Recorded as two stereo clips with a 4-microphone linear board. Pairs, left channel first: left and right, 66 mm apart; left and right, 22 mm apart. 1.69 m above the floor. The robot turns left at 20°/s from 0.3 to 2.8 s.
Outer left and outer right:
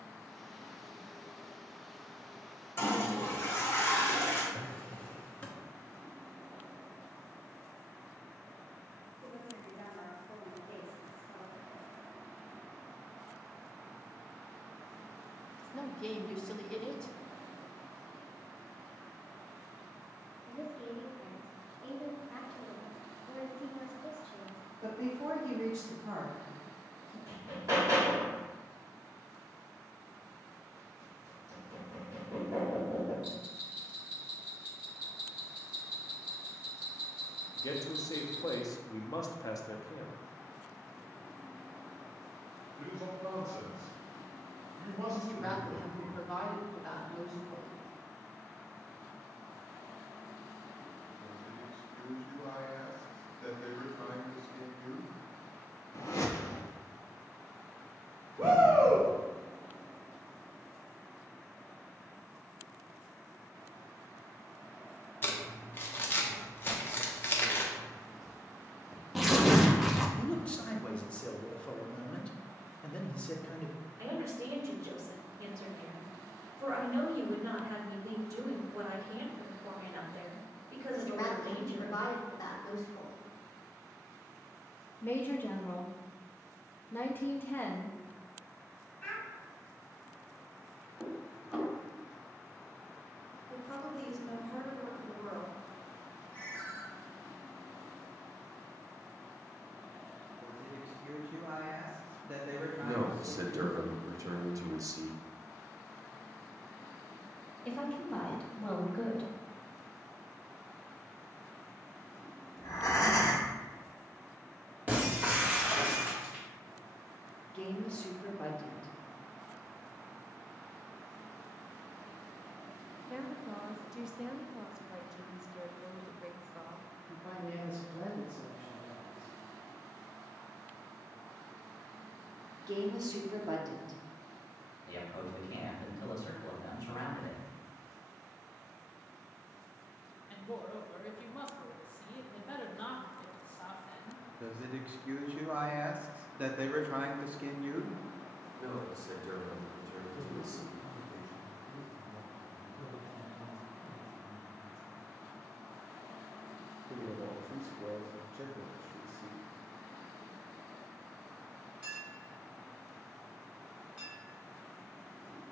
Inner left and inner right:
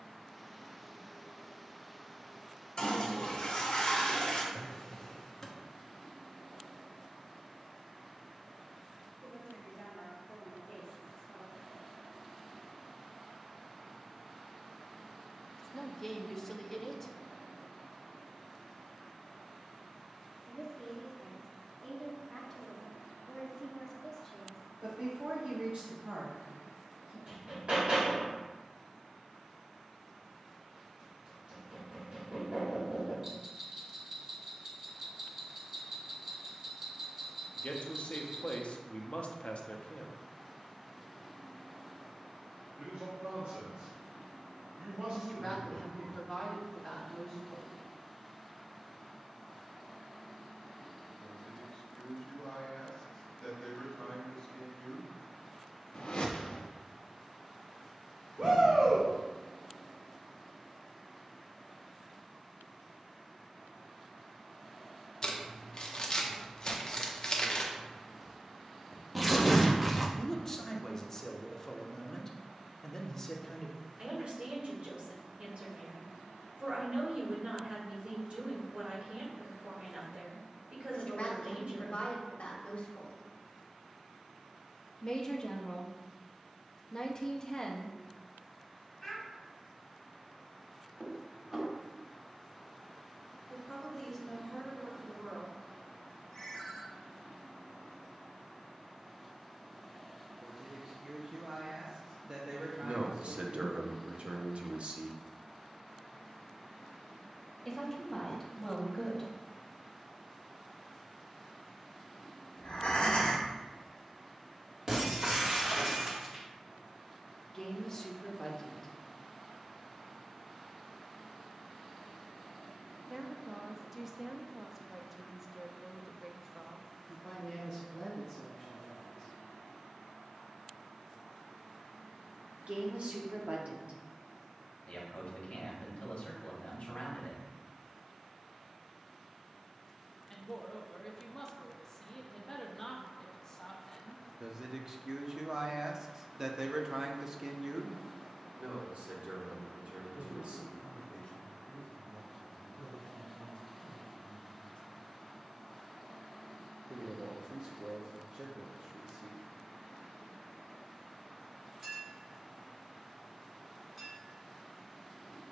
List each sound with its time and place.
2.8 s a toilet flushing: 40° left (ahead or behind), 1.5 m
4.5 s a drawer: 20° left (ahead or behind), 0.8 m
9.2 s a woman speaking: 35° left (ahead or behind), 1.2 m
15.6 s a woman speaking: 15° left (ahead or behind), 0.6 m
20.5 s a woman speaking: centre (ahead or behind), 0.8 m
24.8 s a woman speaking: 70° right (ahead or behind), 1.4 m
27.3 s hammering: 60° right (ahead or behind), 2 m
33.2 s a bell: 25° right (ahead or behind), 1.3 m
37.6 s a man speaking: 65° left (ahead or behind), 0.6 m
42.8 s a man speaking: 60° right (ahead or behind), 1.0 m
45.1 s a woman speaking: centre (ahead or behind), 2 m
51.2 s a man speaking: 20° left (ahead or behind), 1.7 m
55.9 s a whoosh: 55° left (ahead or behind), 0.9 m
58.4 s a shout: 50° right (ahead or behind), 1.1 m
65.2 s crumpling: 35° left (ahead or behind), 0.6 m
66.7 s tearing paper: centre (ahead or behind), 0.6 m
70.2 s a man speaking: 20° left (ahead or behind), 0.7 m
74.0 s a woman speaking: 60° right (ahead or behind), 1.5 m
80.9 s a woman speaking: 80° left, 1.2 m
85.0 s a woman speaking: 35° left (ahead or behind), 0.7 m
89.0 s a child speaking: 20° left (ahead or behind), 1.5 m
91.0 s dishes clattering: 25° right (ahead or behind), 1.5 m
93.5 s a woman speaking: centre (ahead or behind), 1.6 m
96.3 s a ringtone: 20° left (ahead or behind), 1.0 m
100.4 s a man speaking: 30° right (ahead or behind), 0.6 m
102.8 s a man speaking: 60° right (ahead or behind), 0.6 m
107.7 s a woman speaking: 20° left (ahead or behind), 1.0 m
112.6 s breathing: 60° left (ahead or behind), 1.2 m
114.9 s breaking glass: 25° right (ahead or behind), 1.3 m
117.5 s a woman speaking: 20° left (ahead or behind), 0.9 m
123.1 s a woman speaking: 10° right (ahead or behind), 0.5 m
127.1 s a man speaking: 25° right (ahead or behind), 1.3 m
132.7 s a woman speaking: 75° right (ahead or behind), 0.9 m
134.9 s a man speaking: 75° left (ahead or behind), 1.2 m
140.3 s a woman speaking: 25° left (ahead or behind), 0.6 m
144.4 s a man speaking: 25° right (ahead or behind), 0.5 m
148.5 s a man speaking: 70° right (ahead or behind), 1.1 m
150.1 s a man speaking: 70° left (ahead or behind), 1.7 m
156.9 s a man speaking: 45° right (ahead or behind), 0.6 m
161.8 s a clink: 15° right (ahead or behind), 2 m